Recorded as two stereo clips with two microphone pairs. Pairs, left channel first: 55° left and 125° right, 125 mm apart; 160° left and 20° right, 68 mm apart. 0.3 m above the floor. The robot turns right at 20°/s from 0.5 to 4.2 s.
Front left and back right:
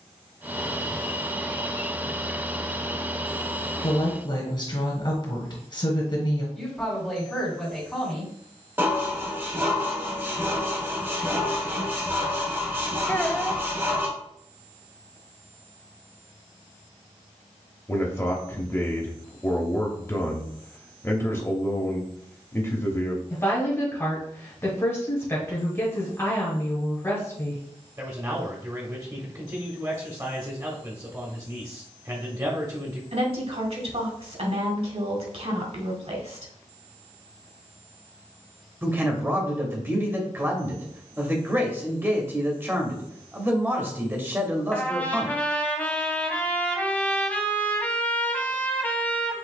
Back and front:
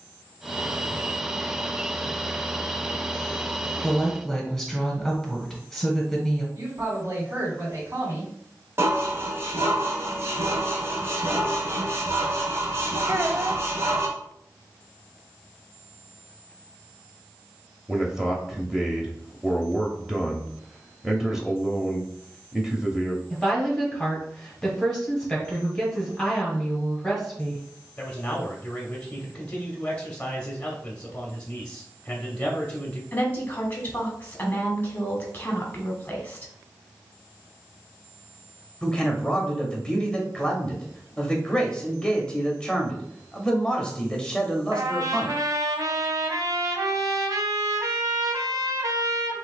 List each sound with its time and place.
3.8 s a woman speaking: 65° left, 1.7 m; by 6.4 s 75° left, 1.7 m
6.5 s a woman speaking: 30° right, 2.0 m
8.8 s dishes clattering: 60° right, 1.0 m
13.1 s a child speaking: 15° right, 0.5 m
17.9 s a man speaking: 45° left, 0.9 m
23.3 s a woman speaking: 85° left, 1.6 m
28.0 s a man speaking: 145° right, 1.0 m
33.1 s a woman speaking: 140° right, 1.7 m
38.8 s a man speaking: 150° right, 0.9 m
44.7 s a trumpet: 25° right, 0.8 m